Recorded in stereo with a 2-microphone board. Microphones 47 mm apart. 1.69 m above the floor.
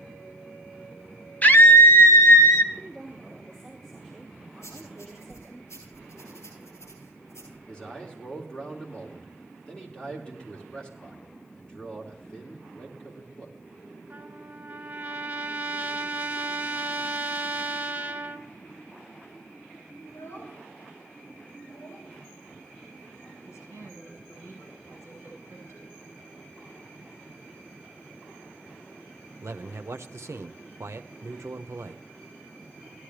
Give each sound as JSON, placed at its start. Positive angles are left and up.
{"t": 1.4, "sound": "a scream", "side_deg": 35, "distance_m": 1.0}
{"t": 2.7, "sound": "a woman speaking", "side_deg": 5, "distance_m": 3.0}
{"t": 4.6, "sound": "writing", "side_deg": 80, "distance_m": 9.0}
{"t": 7.7, "sound": "a man speaking", "side_deg": 20, "distance_m": 4.0}
{"t": 14.1, "sound": "a trumpet", "side_deg": -40, "distance_m": 1.0}
{"t": 20.0, "sound": "a child speaking", "side_deg": 65, "distance_m": 3.5}
{"t": 23.4, "sound": "a woman speaking", "side_deg": 90, "distance_m": 9.5}
{"t": 29.4, "sound": "a man speaking", "side_deg": -75, "distance_m": 0.7}